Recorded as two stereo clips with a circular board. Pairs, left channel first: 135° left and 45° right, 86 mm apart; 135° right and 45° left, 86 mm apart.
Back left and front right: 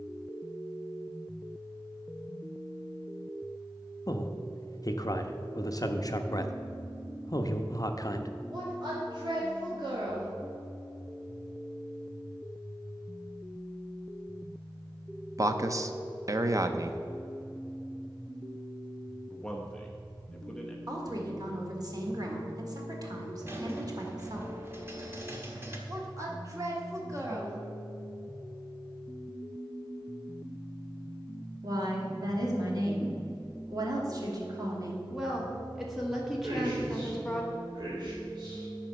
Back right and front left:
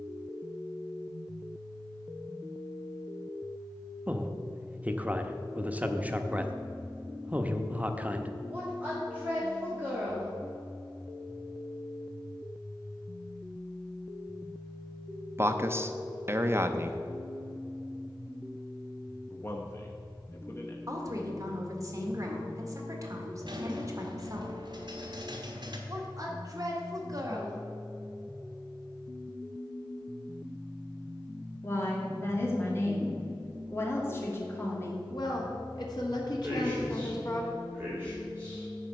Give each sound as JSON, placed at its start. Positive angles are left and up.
{"t": 4.1, "sound": "a man speaking", "azimuth_deg": 110, "distance_m": 0.7}
{"t": 8.5, "sound": "a woman speaking", "azimuth_deg": -25, "distance_m": 1.9}
{"t": 15.4, "sound": "a man speaking", "azimuth_deg": -5, "distance_m": 0.6}
{"t": 19.3, "sound": "a man speaking", "azimuth_deg": -150, "distance_m": 0.8}
{"t": 20.9, "sound": "a woman speaking", "azimuth_deg": -5, "distance_m": 1.8}
{"t": 23.4, "sound": "a squeak", "azimuth_deg": 15, "distance_m": 1.2}
{"t": 25.9, "sound": "a woman speaking", "azimuth_deg": 5, "distance_m": 1.9}
{"t": 31.6, "sound": "a woman speaking", "azimuth_deg": -80, "distance_m": 1.9}
{"t": 35.1, "sound": "a woman speaking", "azimuth_deg": -130, "distance_m": 1.5}
{"t": 36.4, "sound": "a man speaking", "azimuth_deg": -15, "distance_m": 1.9}